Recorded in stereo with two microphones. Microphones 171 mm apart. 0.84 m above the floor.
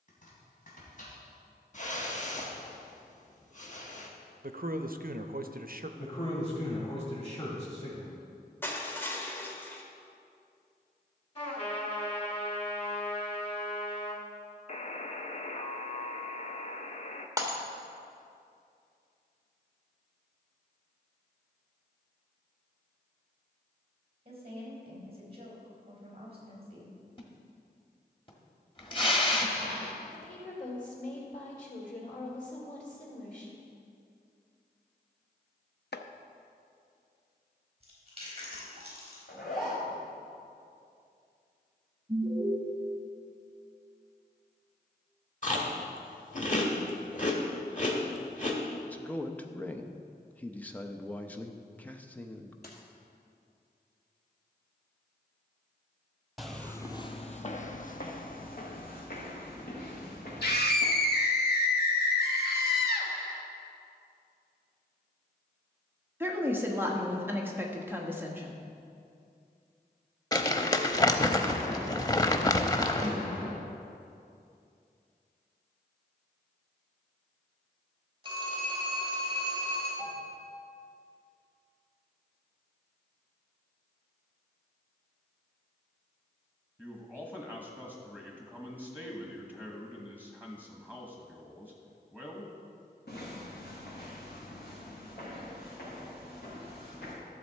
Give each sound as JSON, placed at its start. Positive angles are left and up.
{"t": 0.1, "sound": "chopping", "side_deg": 50, "distance_m": 3.0}
{"t": 1.7, "sound": "a whoosh", "side_deg": 45, "distance_m": 1.1}
{"t": 4.4, "sound": "a man speaking", "side_deg": -60, "distance_m": 0.6}
{"t": 6.0, "sound": "a man speaking", "side_deg": 35, "distance_m": 2.0}
{"t": 8.6, "sound": "crushing", "side_deg": 15, "distance_m": 1.1}
{"t": 11.3, "sound": "a trumpet", "side_deg": 35, "distance_m": 2.0}
{"t": 14.7, "sound": "a buzzer", "side_deg": 40, "distance_m": 0.6}
{"t": 17.4, "sound": "breaking glass", "side_deg": -20, "distance_m": 1.2}
{"t": 24.2, "sound": "a woman speaking", "side_deg": -35, "distance_m": 4.0}
{"t": 27.2, "sound": "a splash", "side_deg": 30, "distance_m": 1.3}
{"t": 30.1, "sound": "a woman speaking", "side_deg": 50, "distance_m": 2.5}
{"t": 35.9, "sound": "chopping", "side_deg": 75, "distance_m": 0.6}
{"t": 37.8, "sound": "chewing", "side_deg": -40, "distance_m": 4.0}
{"t": 39.3, "sound": "a zipper", "side_deg": 75, "distance_m": 3.5}
{"t": 42.1, "sound": "an alarm", "side_deg": -30, "distance_m": 2.0}
{"t": 45.4, "sound": "chewing", "side_deg": 50, "distance_m": 1.4}
{"t": 48.9, "sound": "a man speaking", "side_deg": 10, "distance_m": 0.6}
{"t": 52.6, "sound": "a dropped coin", "side_deg": 65, "distance_m": 1.8}
{"t": 56.4, "sound": "footsteps", "side_deg": 0, "distance_m": 1.0}
{"t": 60.4, "sound": "a scream", "side_deg": 70, "distance_m": 1.4}
{"t": 66.2, "sound": "a woman speaking", "side_deg": -15, "distance_m": 1.2}
{"t": 70.3, "sound": "crumpling", "side_deg": 25, "distance_m": 0.6}
{"t": 73.0, "sound": "a snare drum", "side_deg": -40, "distance_m": 1.7}
{"t": 78.2, "sound": "a phone ringing", "side_deg": -30, "distance_m": 2.5}
{"t": 80.0, "sound": "a piano", "side_deg": 5, "distance_m": 2.5}
{"t": 86.8, "sound": "a man speaking", "side_deg": 10, "distance_m": 1.2}
{"t": 93.1, "sound": "footsteps", "side_deg": 70, "distance_m": 3.0}